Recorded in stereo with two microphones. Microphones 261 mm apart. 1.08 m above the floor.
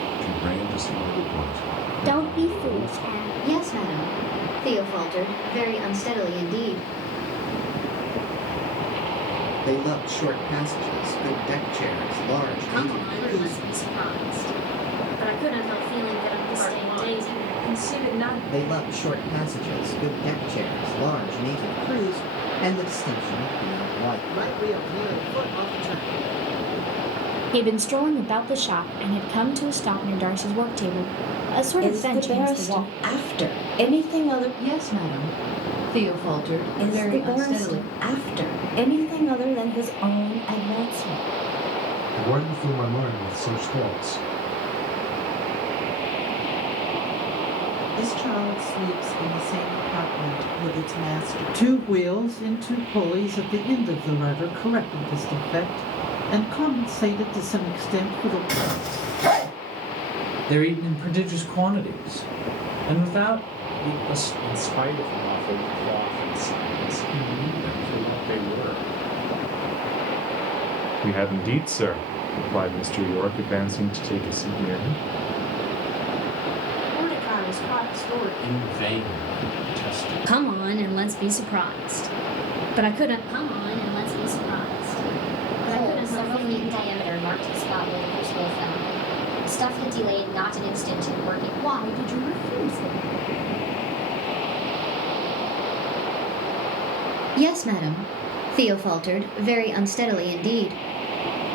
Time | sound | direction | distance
0.2 | a man speaking | 50° left (ahead or behind) | 1.0 m
2.0 | a woman speaking | 25° right (ahead or behind) | 0.5 m
3.4 | a woman speaking | 10° right (ahead or behind) | 1.8 m
9.6 | a man speaking | 45° left (ahead or behind) | 0.9 m
12.7 | a woman speaking | 45° left (ahead or behind) | 1.2 m
16.6 | a woman speaking | 60° right (ahead or behind) | 1.3 m
18.5 | a man speaking | 35° left (ahead or behind) | 0.7 m
24.3 | a man speaking | 60° right (ahead or behind) | 1.0 m
27.5 | a woman speaking | 25° right (ahead or behind) | 0.6 m
31.8 | a woman speaking | 20° left (ahead or behind) | 1.2 m
34.6 | a woman speaking | 25° right (ahead or behind) | 0.7 m
36.8 | a woman speaking | 5° left (ahead or behind) | 1.4 m
42.1 | a man speaking | 5° left (ahead or behind) | 1.9 m
48.0 | a woman speaking | 5° right (ahead or behind) | 2 m
51.5 | a man speaking | centre (ahead or behind) | 1.6 m
58.5 | a zipper | centre (ahead or behind) | 2 m
60.5 | a man speaking | 35° right (ahead or behind) | 1.1 m
64.4 | a man speaking | 40° right (ahead or behind) | 0.7 m
71.0 | a man speaking | 5° left (ahead or behind) | 0.5 m
77.0 | a woman speaking | 20° left (ahead or behind) | 2 m
78.4 | a man speaking | 15° left (ahead or behind) | 2.0 m
80.3 | a woman speaking | 35° right (ahead or behind) | 0.6 m
83.3 | a woman speaking | 25° left (ahead or behind) | 1.5 m
85.6 | a woman speaking | 15° right (ahead or behind) | 2 m
91.6 | a woman speaking | centre (ahead or behind) | 1.5 m
97.4 | a woman speaking | 35° right (ahead or behind) | 0.6 m